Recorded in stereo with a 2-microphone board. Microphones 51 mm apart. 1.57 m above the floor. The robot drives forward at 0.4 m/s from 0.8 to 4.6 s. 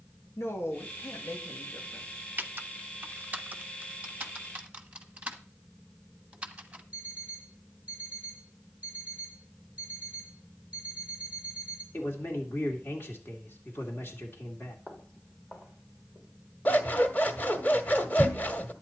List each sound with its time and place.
0.4 s a woman speaking: 55° left (ahead or behind), 2.5 m; by 2.1 s 50° left (ahead or behind), 3 m
2.4 s typing on a keyboard: 40° right (ahead or behind), 0.7 m; by 6.8 s 25° right (ahead or behind), 1.1 m
6.9 s an alarm clock: 20° right (ahead or behind), 4.5 m
11.9 s a man speaking: 40° left (ahead or behind), 2.5 m
14.9 s footsteps: 15° left (ahead or behind), 3.5 m
16.6 s scissors: 30° left (ahead or behind), 1.4 m